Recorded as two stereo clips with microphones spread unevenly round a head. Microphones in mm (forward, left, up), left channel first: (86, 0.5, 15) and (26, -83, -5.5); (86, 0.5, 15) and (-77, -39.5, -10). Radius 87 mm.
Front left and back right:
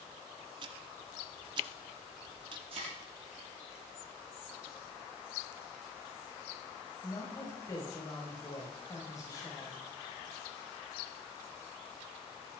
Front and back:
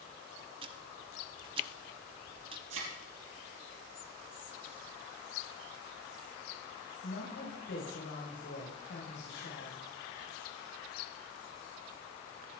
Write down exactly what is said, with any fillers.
Not a fish around the brook, that was a shame.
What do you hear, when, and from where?
0.6 s ticking: 115° right, 1.1 m
2.7 s a thud: 170° left, 4.5 m
7.0 s a woman speaking: straight ahead, 5.5 m